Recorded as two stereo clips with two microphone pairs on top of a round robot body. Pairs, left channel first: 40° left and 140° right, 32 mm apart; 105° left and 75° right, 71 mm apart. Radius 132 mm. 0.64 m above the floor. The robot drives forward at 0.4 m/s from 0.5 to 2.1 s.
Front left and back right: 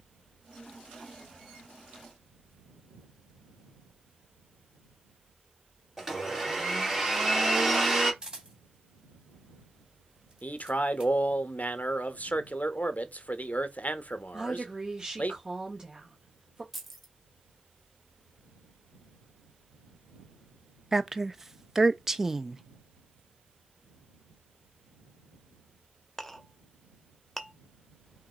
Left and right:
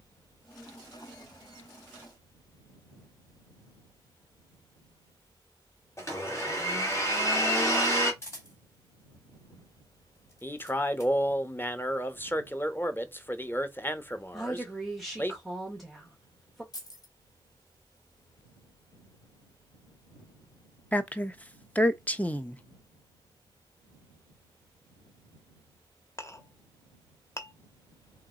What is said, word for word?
He tried all manner of circular orbits for the Earth and for Mars. I agree. She Late calmed down. For Chapter thirteen.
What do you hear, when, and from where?
6.0 s a blender: 150° left, 2.0 m
8.2 s a camera shutter: 155° left, 2.5 m
10.4 s a man speaking: 50° left, 0.7 m
14.3 s a woman speaking: 165° right, 1.3 m
16.7 s keys jangling: 135° left, 1.2 m
20.9 s a woman speaking: 160° left, 0.6 m
26.2 s a clink: 125° left, 0.7 m